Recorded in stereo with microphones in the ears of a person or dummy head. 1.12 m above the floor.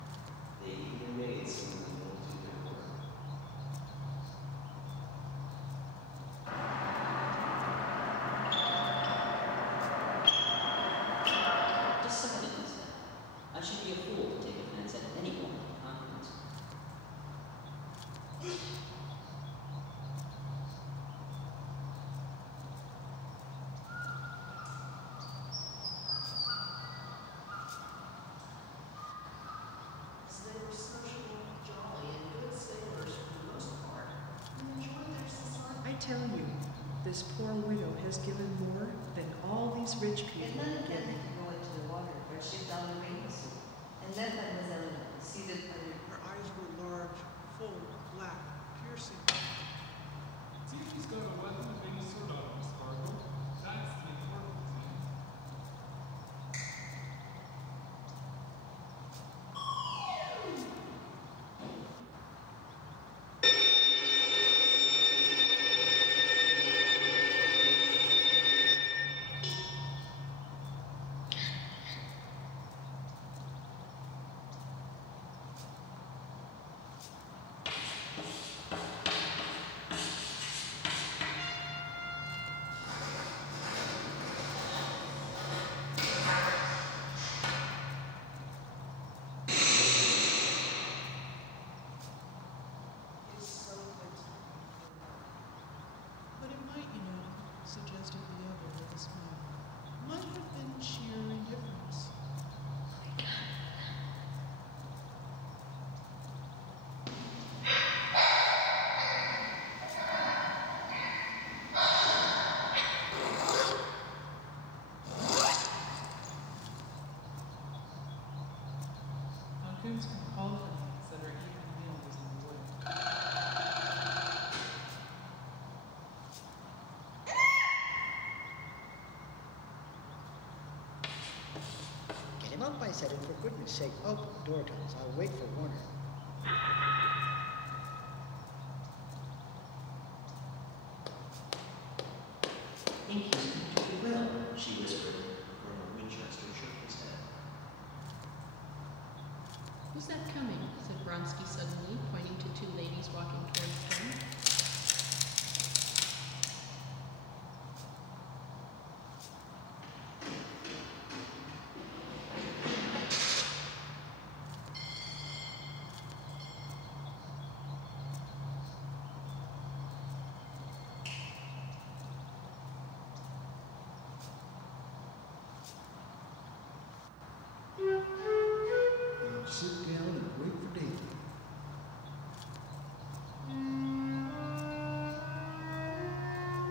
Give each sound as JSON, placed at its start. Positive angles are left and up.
{"t": 0.6, "sound": "a man speaking", "side_deg": -35, "distance_m": 3.0}
{"t": 6.5, "sound": "a doorbell", "side_deg": 25, "distance_m": 1.9}
{"t": 12.0, "sound": "a man speaking", "side_deg": -30, "distance_m": 2.5}
{"t": 18.4, "sound": "a sneeze", "side_deg": -5, "distance_m": 1.1}
{"t": 23.9, "sound": "a bird", "side_deg": -70, "distance_m": 2.0}
{"t": 30.2, "sound": "a woman speaking", "side_deg": -80, "distance_m": 2.5}
{"t": 35.8, "sound": "a woman speaking", "side_deg": -50, "distance_m": 0.6}
{"t": 40.4, "sound": "a woman speaking", "side_deg": -10, "distance_m": 2.0}
{"t": 46.1, "sound": "a woman speaking", "side_deg": 0, "distance_m": 0.7}
{"t": 49.3, "sound": "tapping", "side_deg": 55, "distance_m": 0.6}
{"t": 50.7, "sound": "a man speaking", "side_deg": -75, "distance_m": 1.3}
{"t": 56.5, "sound": "a finger snap", "side_deg": -50, "distance_m": 3.0}
{"t": 59.5, "sound": "crushing", "side_deg": 20, "distance_m": 1.8}
{"t": 63.4, "sound": "a violin", "side_deg": 5, "distance_m": 0.9}
{"t": 69.4, "sound": "a cowbell", "side_deg": -10, "distance_m": 1.9}
{"t": 71.3, "sound": "whispering", "side_deg": 35, "distance_m": 0.9}
{"t": 77.7, "sound": "writing", "side_deg": 30, "distance_m": 1.5}
{"t": 81.4, "sound": "a trumpet", "side_deg": -40, "distance_m": 1.6}
{"t": 82.7, "sound": "writing", "side_deg": -35, "distance_m": 2.5}
{"t": 89.5, "sound": "snoring", "side_deg": -40, "distance_m": 0.8}
{"t": 93.3, "sound": "a woman speaking", "side_deg": 5, "distance_m": 1.4}
{"t": 96.4, "sound": "a woman speaking", "side_deg": 45, "distance_m": 0.7}
{"t": 102.9, "sound": "whispering", "side_deg": -20, "distance_m": 0.6}
{"t": 107.1, "sound": "breathing", "side_deg": -40, "distance_m": 1.3}
{"t": 112.9, "sound": "a zipper", "side_deg": 75, "distance_m": 0.6}
{"t": 119.6, "sound": "a woman speaking", "side_deg": -25, "distance_m": 0.9}
{"t": 122.8, "sound": "a rattle", "side_deg": -5, "distance_m": 1.1}
{"t": 124.5, "sound": "a whoosh", "side_deg": -10, "distance_m": 1.6}
{"t": 127.3, "sound": "a baby crying", "side_deg": -55, "distance_m": 0.9}
{"t": 131.0, "sound": "writing", "side_deg": 5, "distance_m": 0.6}
{"t": 132.4, "sound": "a man speaking", "side_deg": 50, "distance_m": 0.5}
{"t": 136.4, "sound": "an alarm", "side_deg": -35, "distance_m": 1.4}
{"t": 141.1, "sound": "a clap", "side_deg": 60, "distance_m": 0.6}
{"t": 143.1, "sound": "a man speaking", "side_deg": -65, "distance_m": 3.0}
{"t": 145.5, "sound": "a man speaking", "side_deg": -30, "distance_m": 1.6}
{"t": 149.9, "sound": "a woman speaking", "side_deg": -50, "distance_m": 1.0}
{"t": 153.5, "sound": "a crack", "side_deg": 25, "distance_m": 0.7}
{"t": 159.8, "sound": "a rattle", "side_deg": -10, "distance_m": 2.5}
{"t": 161.8, "sound": "running footsteps", "side_deg": -20, "distance_m": 3.5}
{"t": 163.1, "sound": "a gunshot", "side_deg": -50, "distance_m": 0.7}
{"t": 164.7, "sound": "a dropped coin", "side_deg": -45, "distance_m": 1.9}
{"t": 171.1, "sound": "a finger snap", "side_deg": -35, "distance_m": 1.9}
{"t": 177.8, "sound": "a flute", "side_deg": -10, "distance_m": 1.1}
{"t": 179.2, "sound": "a man speaking", "side_deg": -50, "distance_m": 1.0}
{"t": 183.4, "sound": "a flute", "side_deg": -5, "distance_m": 1.5}